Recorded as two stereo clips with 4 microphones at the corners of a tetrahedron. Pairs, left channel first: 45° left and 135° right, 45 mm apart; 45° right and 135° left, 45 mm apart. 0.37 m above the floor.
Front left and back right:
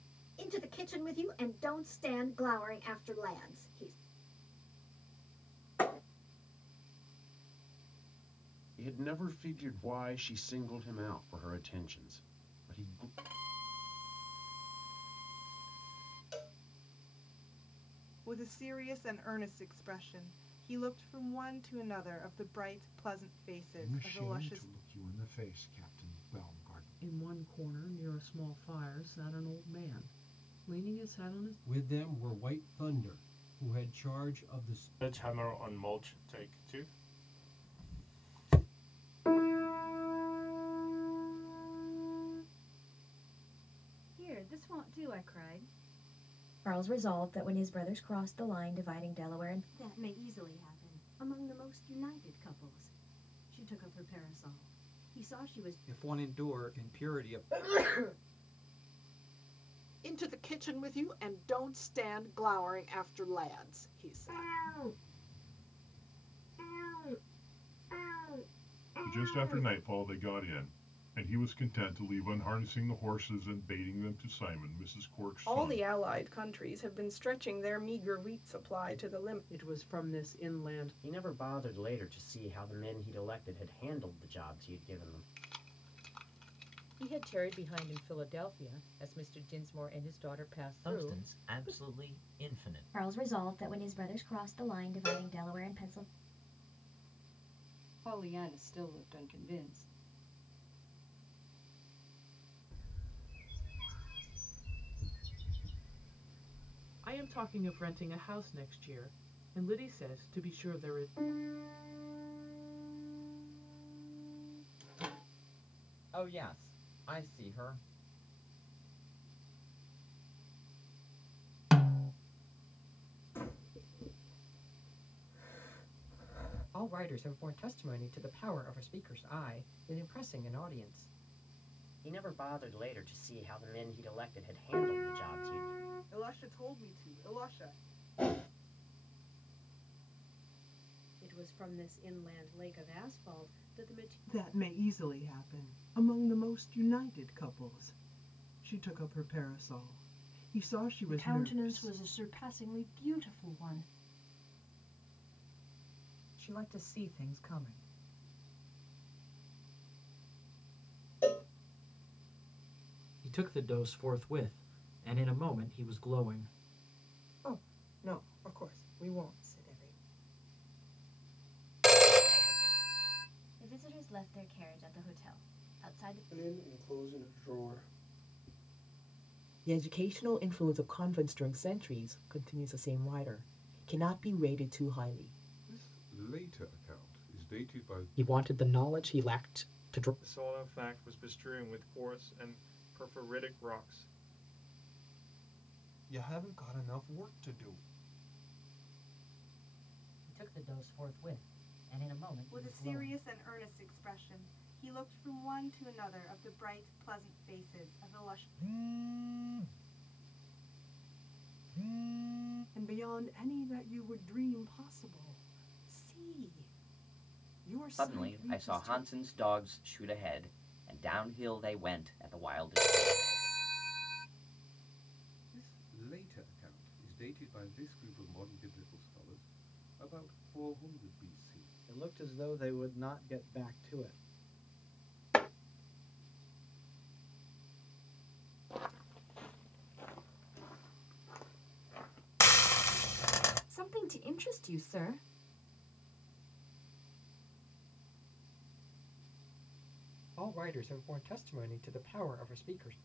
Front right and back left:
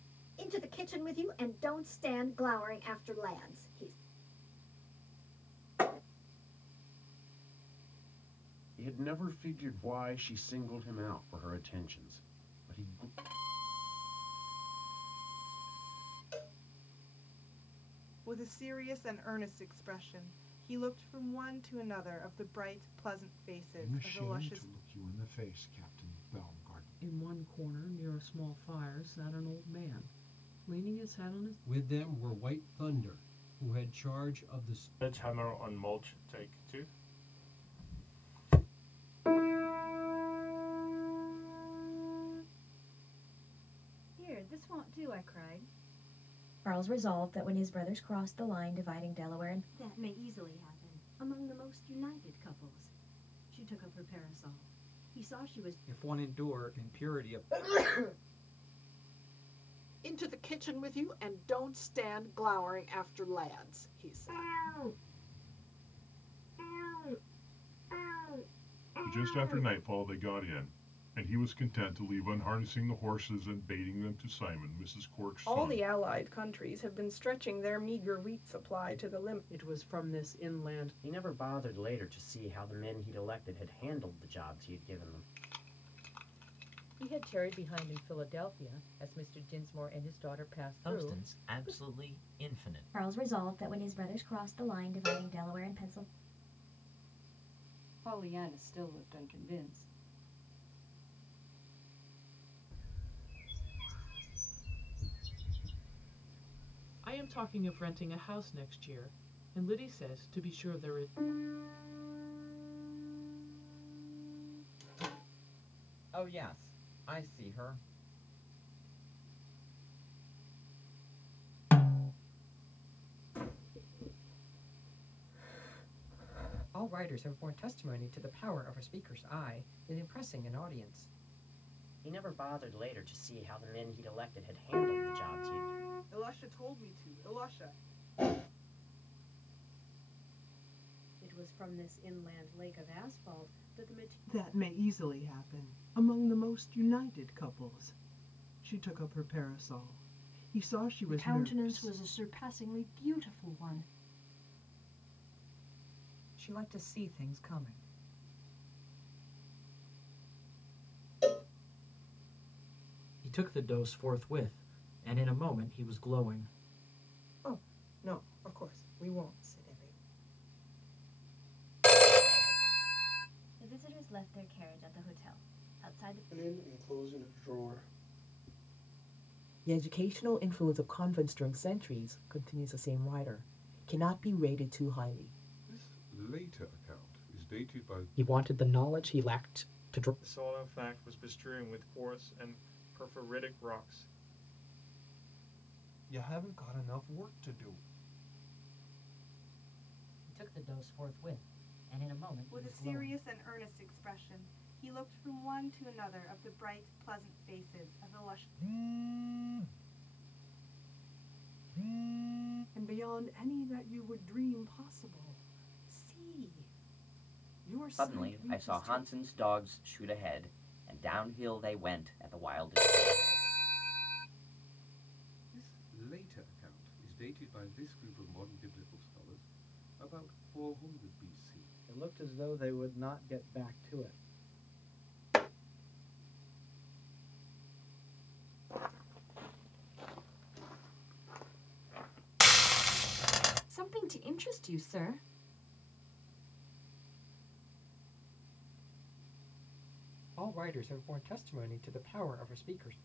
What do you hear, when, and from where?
0.4 s a woman speaking: 10° left, 1.5 m
5.8 s a thud: 85° left, 0.9 m
8.8 s a man speaking: 160° left, 1.2 m
13.2 s a violin: 175° right, 0.6 m
16.3 s a cowbell: 45° right, 1.0 m
18.3 s a woman speaking: 95° left, 0.8 m
23.8 s a man speaking: 10° left, 2.0 m
27.0 s a woman speaking: 5° left, 1.9 m
31.6 s a man speaking: 35° left, 3 m
35.0 s hammering: 30° right, 1.1 m
39.2 s a piano: 70° left, 0.7 m
44.2 s a woman speaking: 170° left, 1.2 m
46.6 s a woman speaking: 30° left, 1.5 m
49.7 s a woman speaking: 65° left, 1.9 m
55.9 s a man speaking: 15° right, 1.3 m
57.5 s a sneeze: 150° right, 1.2 m
60.0 s a woman speaking: 5° right, 0.8 m
64.2 s a cat meowing: 5° left, 1.5 m
69.0 s a man speaking: 55° left, 1.9 m
75.5 s a woman speaking: 50° right, 1.0 m
79.5 s a woman speaking: 75° left, 0.9 m
81.0 s a man speaking: 20° left, 1.6 m
85.4 s keys jangling: 20° right, 0.6 m
87.0 s a woman speaking: 30° right, 0.8 m
90.8 s a man speaking: 170° right, 1.5 m
92.9 s a woman speaking: 100° left, 1.6 m
95.0 s a cowbell: 40° left, 3 m
98.0 s a woman speaking: 170° left, 1.4 m
102.7 s a bird: 65° left, 1.6 m
107.0 s a woman speaking: 135° right, 1.5 m
111.2 s a piano: 35° left, 3 m
114.8 s a microwave: 140° right, 0.6 m
116.1 s a woman speaking: 30° left, 1.8 m
121.7 s a snare drum: 55° right, 0.7 m
123.3 s breathing: 10° left, 2.5 m
126.7 s a man speaking: 35° left, 2 m
132.0 s a man speaking: 70° left, 1.5 m
134.7 s a piano: 15° left, 2.5 m
136.1 s a woman speaking: 30° left, 3 m
138.2 s a whoosh: 5° left, 1.4 m
141.2 s a woman speaking: 170° left, 1.4 m
144.3 s a woman speaking: 10° left, 2.5 m
151.1 s a woman speaking: 15° left, 2.5 m
156.4 s a woman speaking: 30° left, 2 m
161.2 s a cowbell: 40° left, 1.5 m
163.2 s a man speaking: 95° right, 1.4 m
167.4 s a woman speaking: 25° left, 1.5 m
171.8 s a phone ringing: 60° right, 0.8 m
173.6 s a woman speaking: 130° left, 1.7 m
176.3 s a drawer: 35° left, 2.5 m
179.7 s a woman speaking: 85° right, 0.8 m
185.7 s a man speaking: 15° left, 1.4 m
188.2 s a man speaking: 15° right, 0.8 m
190.2 s a man speaking: 175° right, 1.2 m
196.1 s a man speaking: 20° right, 1.0 m
200.3 s a man speaking: 50° left, 2 m
202.5 s a woman speaking: 15° left, 2 m
208.6 s a phone buzzing: 175° right, 0.5 m
212.8 s a woman speaking: 105° left, 1.0 m
218.0 s a man speaking: 170° left, 1.2 m
222.8 s a phone ringing: 45° right, 0.7 m
225.5 s a man speaking: 30° left, 2.5 m
231.9 s a man speaking: 125° left, 1.0 m
235.3 s chopping: 55° left, 0.5 m
238.7 s footsteps: 140° left, 0.7 m; by 242.3 s 15° left, 1.6 m
242.4 s frying: 45° left, 0.5 m
243.7 s a woman speaking: 35° left, 2 m
250.4 s a man speaking: 5° left, 2 m